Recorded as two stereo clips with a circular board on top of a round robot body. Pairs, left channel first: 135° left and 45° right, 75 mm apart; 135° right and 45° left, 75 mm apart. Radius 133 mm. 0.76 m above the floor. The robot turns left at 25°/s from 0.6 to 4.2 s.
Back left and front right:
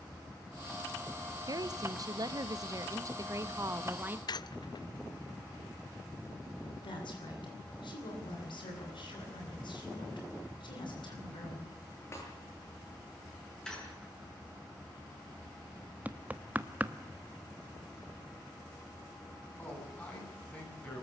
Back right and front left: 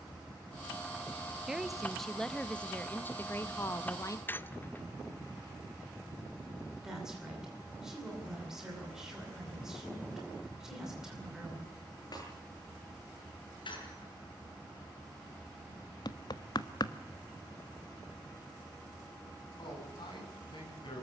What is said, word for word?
Very soon she led her visitor into the great hall where wine... That's right. She won't let him serve any short onions to you. He has to come early. Oh, I think there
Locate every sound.
1.5 s a woman speaking: 35° right, 1.3 m; by 4.2 s 105° right, 1.3 m
4.3 s a squeak: 160° left, 0.7 m
6.8 s a woman speaking: 130° left, 9 m
12.1 s a snare drum: 170° right, 7 m
13.7 s a squeak: 145° right, 6.5 m
16.1 s knocking: 115° right, 1.2 m
19.6 s a man speaking: 160° right, 10 m